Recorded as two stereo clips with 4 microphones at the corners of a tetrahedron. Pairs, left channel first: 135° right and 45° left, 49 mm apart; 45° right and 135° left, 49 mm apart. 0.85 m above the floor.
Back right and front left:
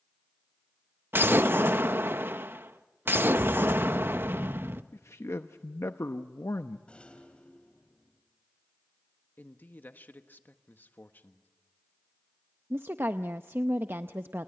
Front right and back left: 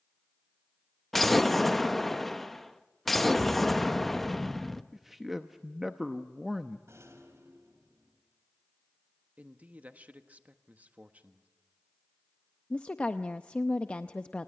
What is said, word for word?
if you have never worn them? Indeed, I should expect misfortune. Mister Gardiner soon wrote again to his brother.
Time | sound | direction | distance
1.1 | an explosion | 40° left | 0.8 m
4.9 | a man speaking | 140° right | 0.7 m
6.9 | a rattle | 160° left | 3 m
9.4 | a man speaking | 175° right | 1.3 m
12.7 | a woman speaking | 15° left | 0.6 m